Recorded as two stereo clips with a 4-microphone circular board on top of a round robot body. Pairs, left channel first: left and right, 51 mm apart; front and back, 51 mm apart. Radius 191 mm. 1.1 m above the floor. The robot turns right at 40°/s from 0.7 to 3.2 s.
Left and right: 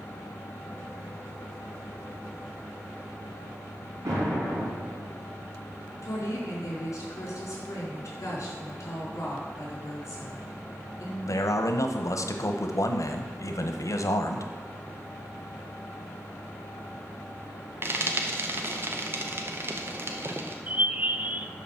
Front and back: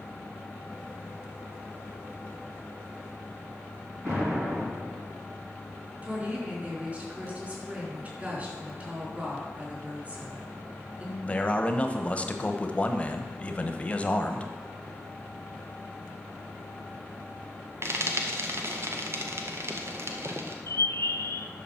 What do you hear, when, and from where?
4.0 s an explosion: 115° right, 3.5 m
6.0 s a woman speaking: 120° left, 4 m
11.2 s a man speaking: 65° left, 1.1 m
17.8 s frying: 140° right, 0.7 m
20.7 s a bird: 30° right, 0.5 m